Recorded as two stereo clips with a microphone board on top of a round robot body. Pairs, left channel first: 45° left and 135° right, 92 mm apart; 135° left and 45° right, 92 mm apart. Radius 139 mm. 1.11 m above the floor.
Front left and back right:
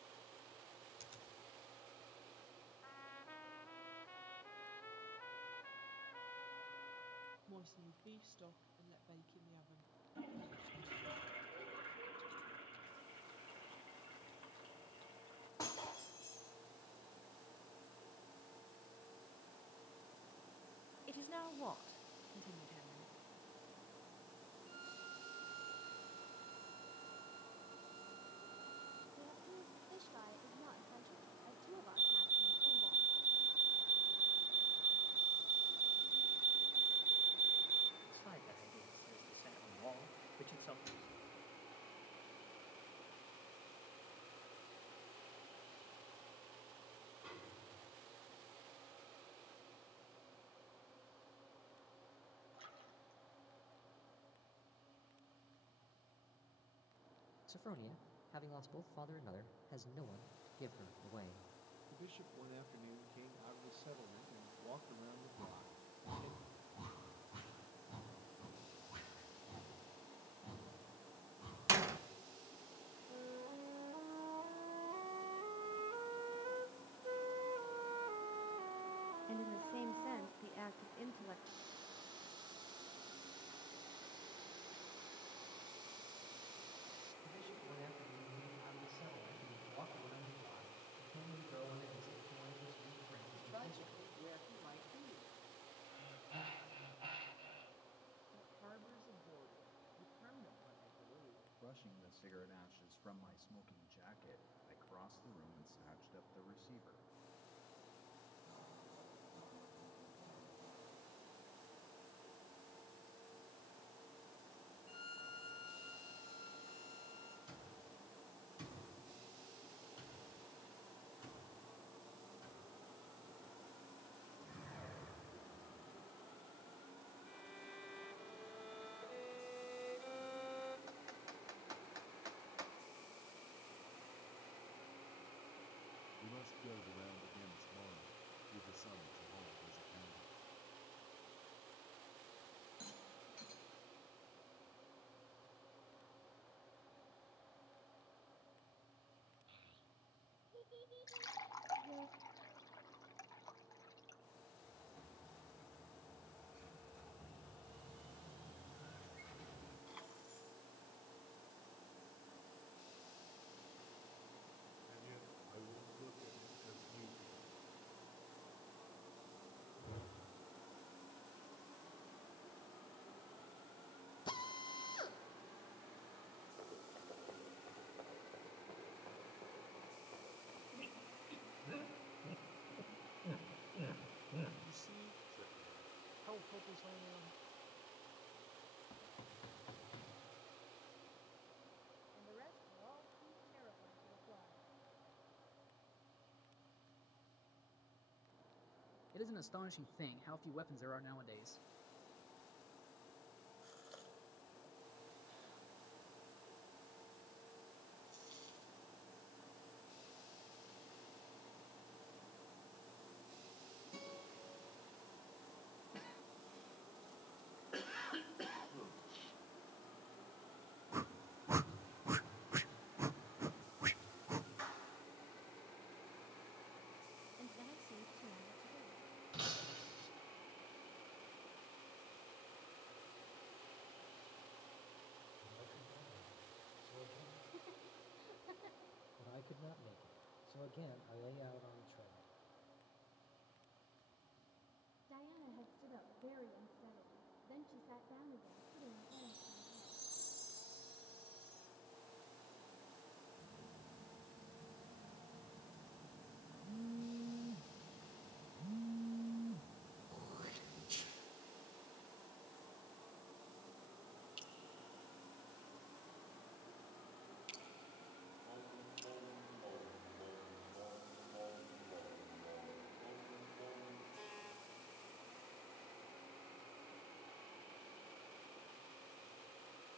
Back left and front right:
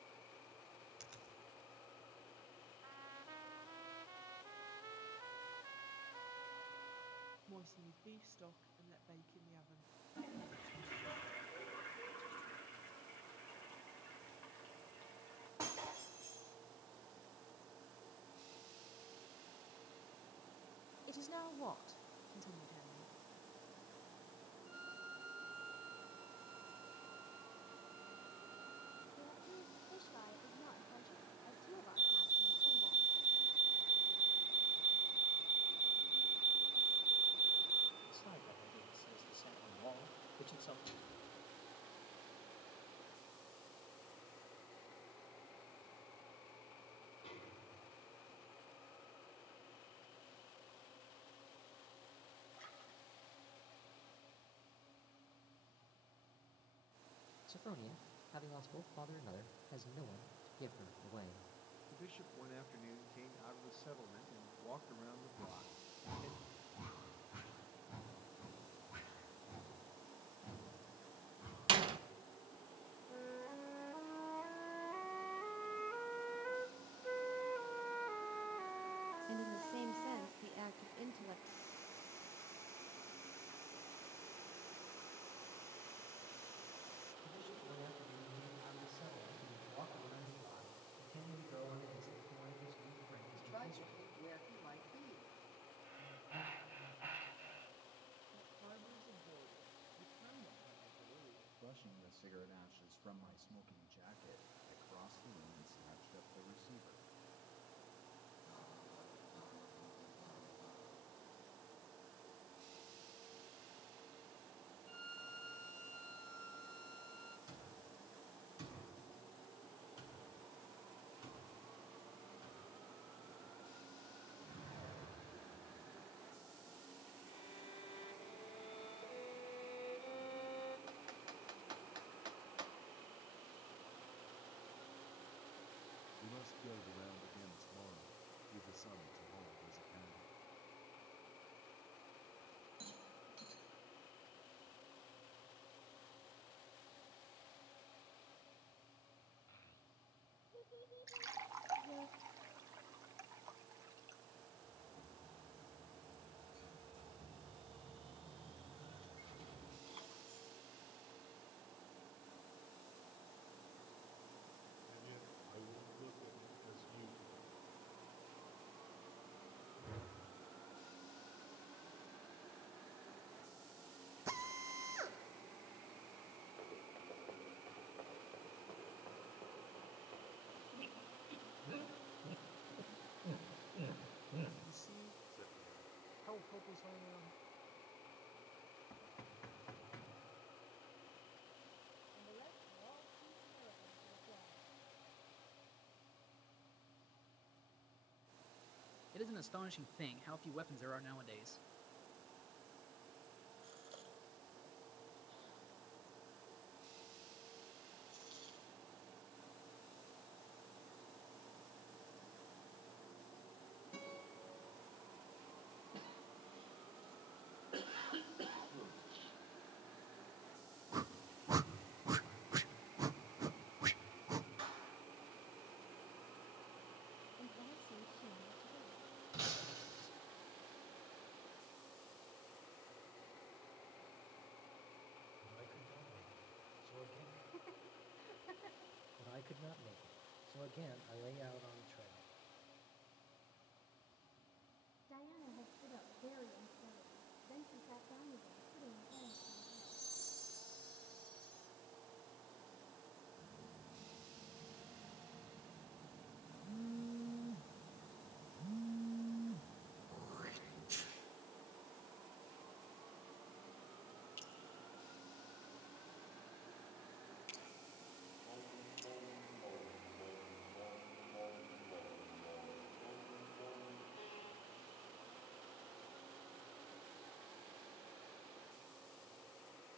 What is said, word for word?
Moisten with beef stock and let bake in the oven. It is now what? Continued Henry. The approved fish guy is not essential, as two of our cats in Cornwall. Besides, I think it says the second wall, which is something. Sophronia, having lost both father and mother, has no one to give her away. The bishop one afternoon came out of the settlement and walked around the block. And in the same sense, the act of intellect. The bishop one afternoon came out of the settlement and walked around the block, intending to go on a visit to one of his new friends. He tried to think where he might be. What harbors a boarder, determinate when I believe. Brushing the cigarette ashes from my smoking jacket, I crossed the room and snatched up the receiver. We must go the round again tomorrow, with the sun to hold as a candle. And yet I won't look at it as you do. You see, said Anne, how helpless I am. And the rest are all too terrified to reply. It is an astonishing thing how few weapons there are nowadays. And thou seemst to know what to do. But I could not make it. So again... but I could not make it. So again, I lay out on the trail. Diana had stood up very unsteadily. Then she sat down again, putting her hands to her head.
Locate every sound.
1.0 s a finger snap: 130° right, 5 m
2.8 s a trumpet: 15° right, 0.9 m
7.5 s a woman speaking: 110° right, 1.1 m
10.2 s a toilet flushing: 160° right, 5.5 m
15.6 s breaking glass: 5° left, 0.6 m
21.1 s a woman speaking: 110° left, 0.8 m
24.7 s a violin: 120° right, 1.0 m
29.2 s a woman speaking: straight behind, 0.7 m
32.0 s a fire alarm: 165° left, 1.8 m
38.0 s a man speaking: 115° left, 1.6 m
40.9 s a microwave: 170° left, 3 m
47.2 s a snare drum: 150° left, 2.5 m
52.5 s a splash: 145° right, 5 m
57.5 s a man speaking: 95° left, 1.0 m
61.9 s a man speaking: 145° right, 1.0 m
65.3 s a whoosh: 120° right, 9.5 m
71.7 s a door slam: 75° right, 0.6 m
73.1 s a flute: 140° right, 0.7 m
79.3 s a woman speaking: 25° right, 0.9 m
81.5 s a hiss: 165° right, 0.8 m
87.2 s a man speaking: 90° right, 9 m
93.3 s a woman speaking: 175° right, 2.5 m
95.8 s breathing: 115° right, 3 m
98.3 s a woman speaking: 60° right, 1.7 m
101.6 s a man speaking: 30° right, 1.5 m
108.4 s sawing: straight behind, 5.5 m
114.9 s a violin: 60° left, 0.7 m
117.5 s an alarm clock: 95° right, 10 m
124.4 s a whoosh: 45° right, 4 m
127.3 s a violin: 140° left, 2 m
130.9 s typing on a keyboard: 85° right, 2 m
136.2 s a man speaking: 95° left, 0.8 m
142.8 s a rattle: 55° right, 6.5 m
149.5 s a child speaking: 165° right, 1.1 m
151.1 s a splash: 5° left, 1.2 m
154.6 s an explosion: 60° right, 6 m
159.9 s keys jangling: 60° right, 8.5 m
164.9 s a man speaking: 80° right, 3 m
169.8 s a whoosh: 35° left, 0.9 m
174.3 s a drill: 15° left, 1.3 m
176.6 s running footsteps: 110° right, 8 m; by 180.6 s 115° right, 11 m
180.7 s a squeak: 55° right, 1.9 m
184.6 s a man speaking: 175° right, 0.6 m
188.9 s knocking: 80° left, 1.9 m
192.1 s a woman speaking: 150° left, 1.5 m
199.1 s a man speaking: 55° left, 0.8 m
203.6 s a gasp: 55° right, 5 m
208.1 s a dropped coin: 85° right, 6 m
213.9 s a guitar: 150° right, 9 m
215.9 s a cough: 40° right, 1.4 m
220.9 s a whoosh: 85° right, 0.7 m
224.6 s a clap: 75° right, 6 m
227.4 s a woman speaking: 145° left, 1.1 m
229.3 s breaking glass: 100° right, 4 m
235.4 s a man speaking: 130° right, 5 m
237.3 s laughter: 155° right, 2.5 m
239.2 s a man speaking: 45° left, 0.8 m
245.1 s a woman speaking: 175° right, 1.8 m
249.1 s a chime: 145° right, 5.5 m
253.4 s a phone buzzing: 105° right, 0.6 m
260.1 s throat clearing: 105° right, 3 m
264.4 s dripping: 160° right, 3.5 m
268.4 s singing: 170° right, 3.5 m
274.1 s a violin: 140° left, 0.8 m